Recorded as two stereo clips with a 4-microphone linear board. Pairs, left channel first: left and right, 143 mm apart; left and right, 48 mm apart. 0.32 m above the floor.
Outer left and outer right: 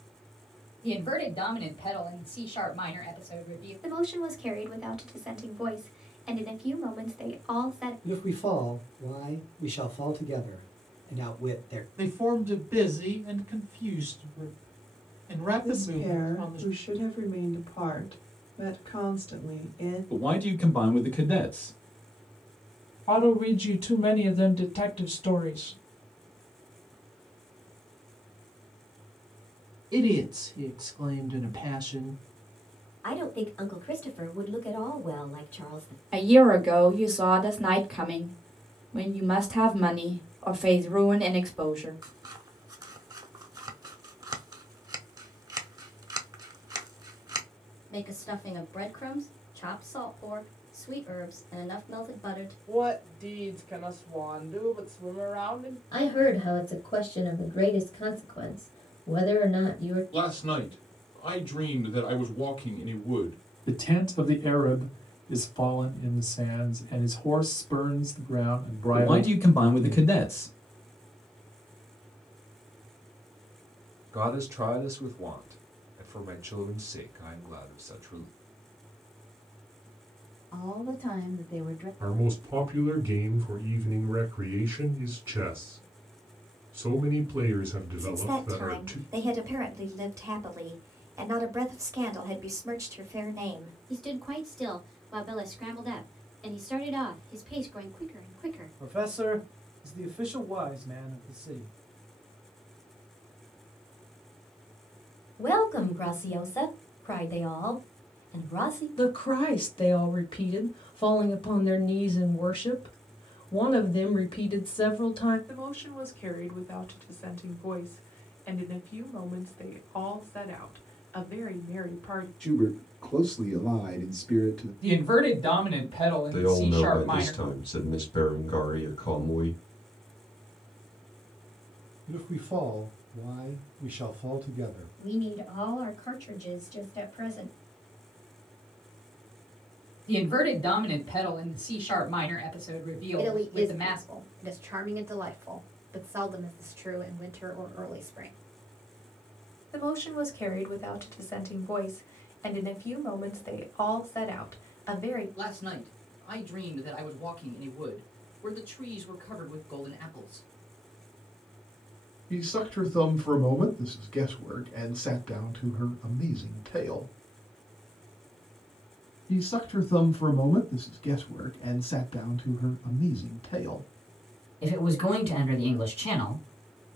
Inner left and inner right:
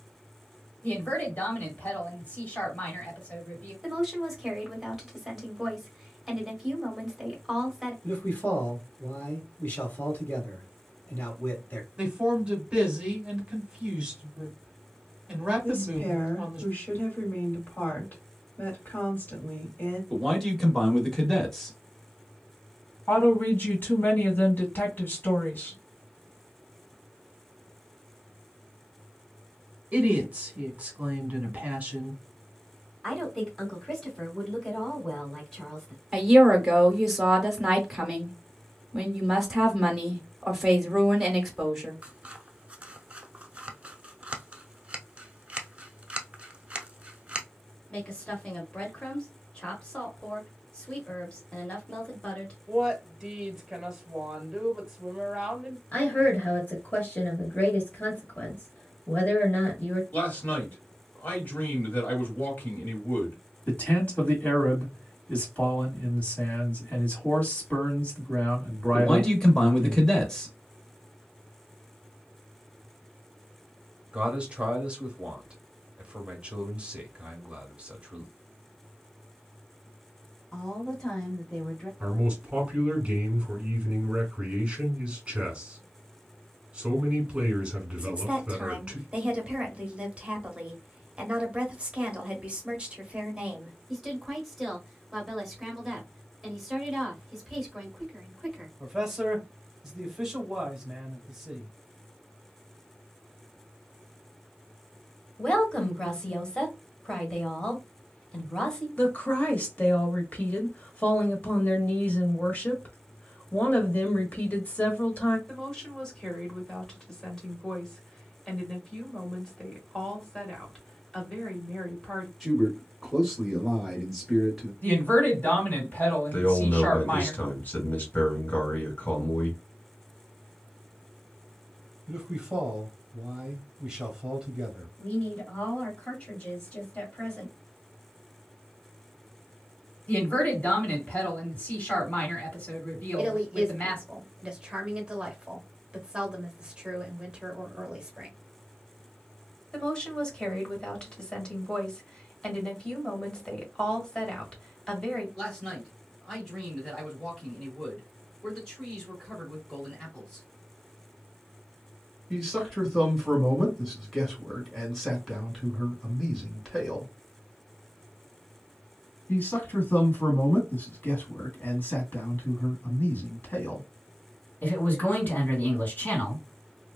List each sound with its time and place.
0.8 s a woman speaking: 40° left (ahead or behind), 1.6 m
3.8 s a woman speaking: 5° right (ahead or behind), 1.3 m
8.0 s a man speaking: 45° left (ahead or behind), 1.3 m
12.0 s a man speaking: 20° right (ahead or behind), 1.1 m
15.6 s a woman speaking: 40° left (ahead or behind), 1.6 m
20.1 s a man speaking: 10° left (ahead or behind), 0.9 m
23.1 s a woman speaking: 45° left (ahead or behind), 1.6 m
29.9 s a woman speaking: 30° right (ahead or behind), 0.9 m
33.0 s a woman speaking: 10° left (ahead or behind), 1.5 m
36.1 s a woman speaking: 5° right (ahead or behind), 0.9 m
42.0 s scissors: 25° right (ahead or behind), 0.5 m
47.9 s a woman speaking: 25° left (ahead or behind), 0.9 m
52.7 s a woman speaking: centre (ahead or behind), 1.2 m
55.9 s a woman speaking: 35° left (ahead or behind), 1.0 m
60.1 s a man speaking: 40° left (ahead or behind), 1.5 m
63.7 s a man speaking: 35° left (ahead or behind), 1.5 m
68.9 s a man speaking: 20° left (ahead or behind), 0.8 m
74.1 s a man speaking: 20° right (ahead or behind), 0.9 m
80.5 s a woman speaking: 15° left (ahead or behind), 0.9 m
82.0 s a man speaking: 15° right (ahead or behind), 1.3 m
88.0 s a woman speaking: 20° right (ahead or behind), 0.9 m
93.9 s a woman speaking: centre (ahead or behind), 1.4 m
98.8 s a man speaking: 5° right (ahead or behind), 1.2 m
105.4 s a woman speaking: 20° left (ahead or behind), 1.0 m
109.0 s a woman speaking: 40° left (ahead or behind), 1.1 m
115.5 s a woman speaking: 15° left (ahead or behind), 1.4 m
122.4 s a man speaking: 5° left (ahead or behind), 1.0 m
124.8 s a woman speaking: 40° left (ahead or behind), 1.9 m
126.3 s a man speaking: 40° left (ahead or behind), 1.8 m
132.1 s a man speaking: 10° right (ahead or behind), 1.3 m
135.0 s a woman speaking: 25° left (ahead or behind), 1.7 m
140.1 s a woman speaking: 30° left (ahead or behind), 1.9 m
143.2 s a woman speaking: 20° right (ahead or behind), 0.8 m
149.7 s a woman speaking: 20° left (ahead or behind), 1.1 m
155.4 s a man speaking: 15° left (ahead or behind), 1.4 m
162.3 s a man speaking: 5° left (ahead or behind), 1.7 m
169.3 s a man speaking: 45° left (ahead or behind), 1.9 m
174.6 s a man speaking: 40° left (ahead or behind), 2 m